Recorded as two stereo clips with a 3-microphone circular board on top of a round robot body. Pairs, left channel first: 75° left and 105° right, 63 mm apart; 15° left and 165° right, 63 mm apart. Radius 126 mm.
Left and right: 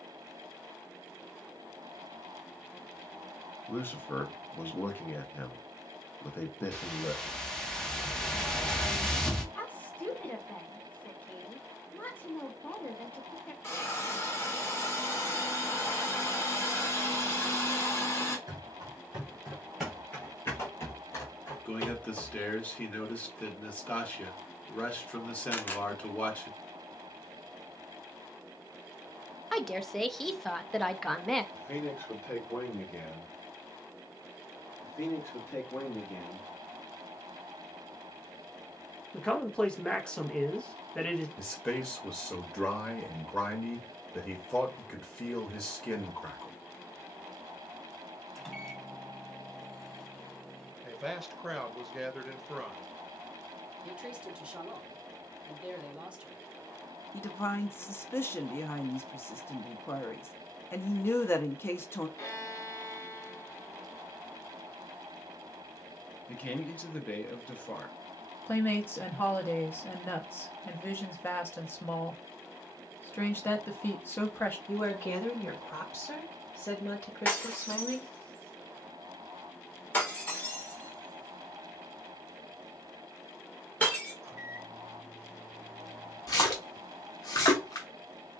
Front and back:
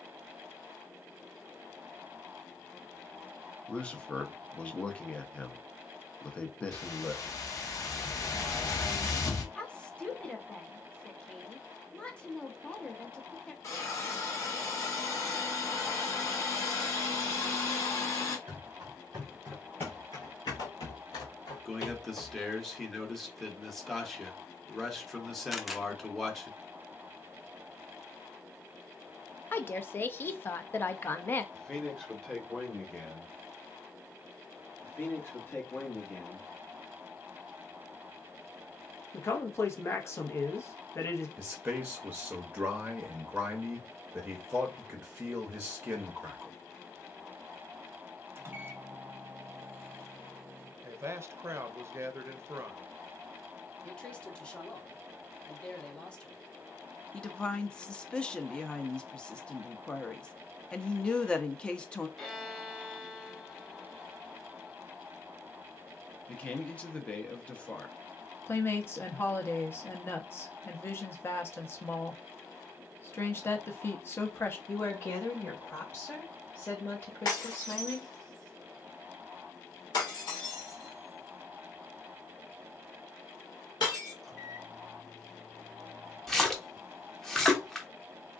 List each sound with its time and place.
3.7 s a man speaking: 70° left, 0.8 m
6.7 s a whoosh: 5° right, 1.1 m
9.6 s a woman speaking: 70° left, 0.9 m
13.6 s a hiss: 40° left, 1.9 m
18.5 s running footsteps: 135° right, 0.9 m; by 22.4 s 35° left, 1.7 m
21.6 s a man speaking: 95° left, 1.2 m
25.5 s a camera shutter: 110° left, 0.8 m
29.5 s a woman speaking: 5° right, 0.6 m
31.5 s a man speaking: 90° left, 1.4 m
34.8 s a man speaking: 50° left, 1.7 m
39.1 s a man speaking: 5° left, 1.0 m
41.4 s a man speaking: 135° left, 0.9 m
48.4 s a microwave: 155° left, 0.9 m
50.8 s a man speaking: 170° left, 0.7 m
53.8 s a man speaking: 45° right, 1.3 m
57.1 s a woman speaking: 80° left, 0.8 m
62.2 s a violin: 95° left, 1.2 m
66.3 s a man speaking: 55° left, 1.0 m
68.5 s a woman speaking: 45° left, 1.0 m
74.7 s a woman speaking: 50° left, 1.4 m
77.2 s breaking glass: 10° left, 1.3 m
84.2 s a microwave: 70° right, 1.1 m
86.3 s a splash: 100° left, 0.8 m